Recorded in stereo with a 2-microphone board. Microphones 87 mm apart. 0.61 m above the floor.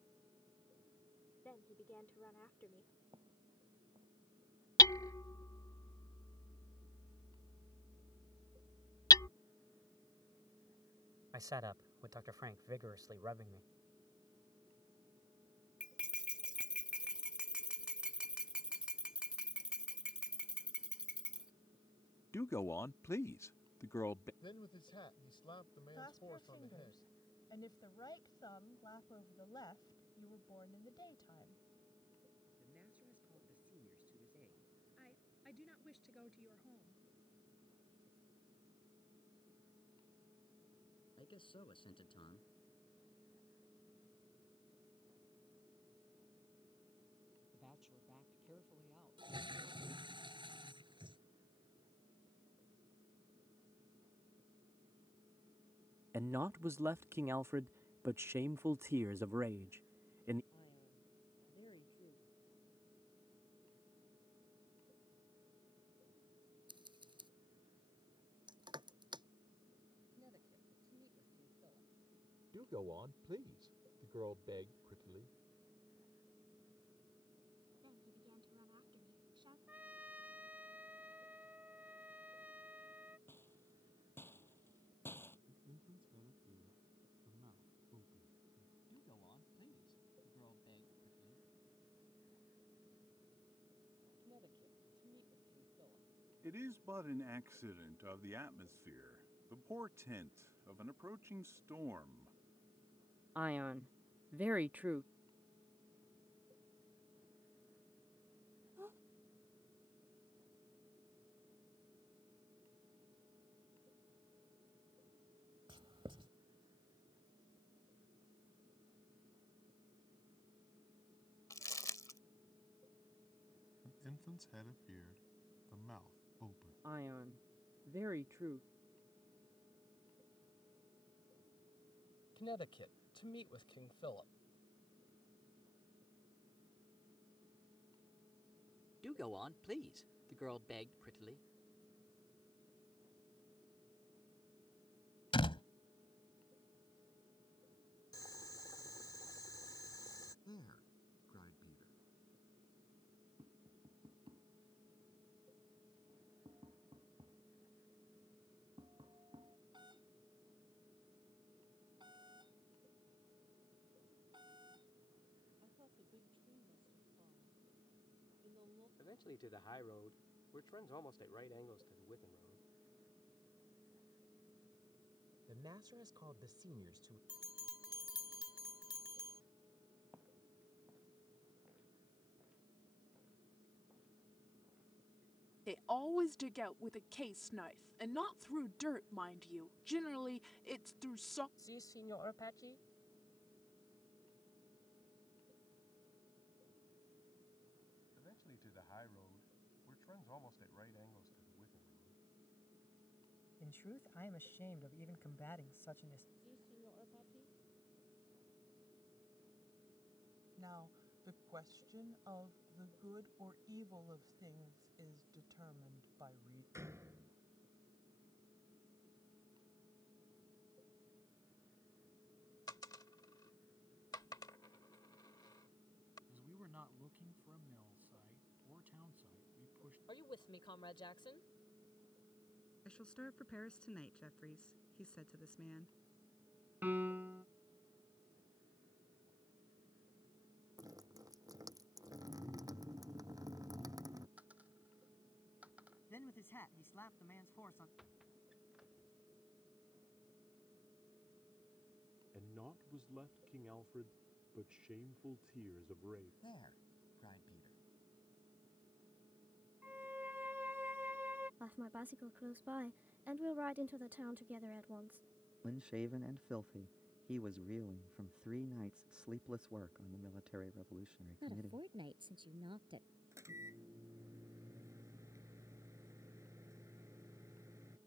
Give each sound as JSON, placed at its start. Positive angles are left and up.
{"t": 1.4, "sound": "a woman speaking", "side_deg": 20}
{"t": 3.1, "sound": "footsteps", "side_deg": -85}
{"t": 4.8, "sound": "hammering", "side_deg": 45}
{"t": 11.3, "sound": "a man speaking", "side_deg": -45}
{"t": 15.8, "sound": "cutlery clinking", "side_deg": -10}
{"t": 22.3, "sound": "a man speaking", "side_deg": 30}
{"t": 24.4, "sound": "a man speaking", "side_deg": 70}
{"t": 25.9, "sound": "a woman speaking", "side_deg": 55}
{"t": 32.6, "sound": "a woman speaking", "side_deg": -15}
{"t": 35.0, "sound": "a woman speaking", "side_deg": 0}
{"t": 41.2, "sound": "a man speaking", "side_deg": 75}
{"t": 47.5, "sound": "a woman speaking", "side_deg": -5}
{"t": 49.2, "sound": "a toilet flushing", "side_deg": -65}
{"t": 56.1, "sound": "a man speaking", "side_deg": -30}
{"t": 60.5, "sound": "a man speaking", "side_deg": 65}
{"t": 66.7, "sound": "scissors", "side_deg": -65}
{"t": 68.5, "sound": "crushing", "side_deg": -60}
{"t": 70.1, "sound": "a man speaking", "side_deg": -45}
{"t": 72.5, "sound": "a man speaking", "side_deg": -60}
{"t": 77.8, "sound": "a woman speaking", "side_deg": -65}
{"t": 79.7, "sound": "a trumpet", "side_deg": -20}
{"t": 83.3, "sound": "a rattle", "side_deg": 25}
{"t": 85.5, "sound": "a man speaking", "side_deg": -80}
{"t": 88.9, "sound": "a man speaking", "side_deg": 65}
{"t": 94.2, "sound": "a man speaking", "side_deg": -55}
{"t": 96.4, "sound": "a man speaking", "side_deg": -30}
{"t": 103.3, "sound": "a man speaking", "side_deg": -20}
{"t": 108.8, "sound": "a gasp", "side_deg": -25}
{"t": 115.7, "sound": "writing", "side_deg": -75}
{"t": 121.5, "sound": "crumpling", "side_deg": 40}
{"t": 123.8, "sound": "a man speaking", "side_deg": 0}
{"t": 126.8, "sound": "a man speaking", "side_deg": -35}
{"t": 132.4, "sound": "a man speaking", "side_deg": 75}
{"t": 139.0, "sound": "a man speaking", "side_deg": 0}
{"t": 145.3, "sound": "a door slam", "side_deg": 80}
{"t": 148.1, "sound": "boiling", "side_deg": 45}
{"t": 150.4, "sound": "a man speaking", "side_deg": 55}
{"t": 153.4, "sound": "tapping", "side_deg": -80}
{"t": 159.7, "sound": "a doorbell", "side_deg": -60}
{"t": 165.6, "sound": "a woman speaking", "side_deg": -70}
{"t": 169.0, "sound": "a man speaking", "side_deg": 60}
{"t": 175.5, "sound": "a woman speaking", "side_deg": -55}
{"t": 177.3, "sound": "a bell", "side_deg": 55}
{"t": 180.1, "sound": "footsteps", "side_deg": -15}
{"t": 185.7, "sound": "a woman speaking", "side_deg": 0}
{"t": 191.6, "sound": "a man speaking", "side_deg": 45}
{"t": 198.2, "sound": "a man speaking", "side_deg": 45}
{"t": 203.6, "sound": "a man speaking", "side_deg": 25}
{"t": 206.3, "sound": "a man speaking", "side_deg": -5}
{"t": 210.6, "sound": "a woman speaking", "side_deg": -45}
{"t": 216.7, "sound": "a door slam", "side_deg": -35}
{"t": 222.7, "sound": "a dropped coin", "side_deg": 50}
{"t": 226.3, "sound": "a man speaking", "side_deg": -20}
{"t": 230.1, "sound": "a woman speaking", "side_deg": 70}
{"t": 232.8, "sound": "a woman speaking", "side_deg": 10}
{"t": 236.8, "sound": "a piano", "side_deg": -20}
{"t": 240.8, "sound": "dripping", "side_deg": -40}
{"t": 244.4, "sound": "a dropped coin", "side_deg": -15}
{"t": 246.1, "sound": "a man speaking", "side_deg": 25}
{"t": 248.0, "sound": "a squeak", "side_deg": -5}
{"t": 252.3, "sound": "a man speaking", "side_deg": -10}
{"t": 256.4, "sound": "a man speaking", "side_deg": 70}
{"t": 259.8, "sound": "a violin", "side_deg": -20}
{"t": 261.6, "sound": "a woman speaking", "side_deg": -20}
{"t": 265.6, "sound": "a man speaking", "side_deg": -10}
{"t": 271.4, "sound": "a woman speaking", "side_deg": -70}
{"t": 273.3, "sound": "a microwave", "side_deg": -35}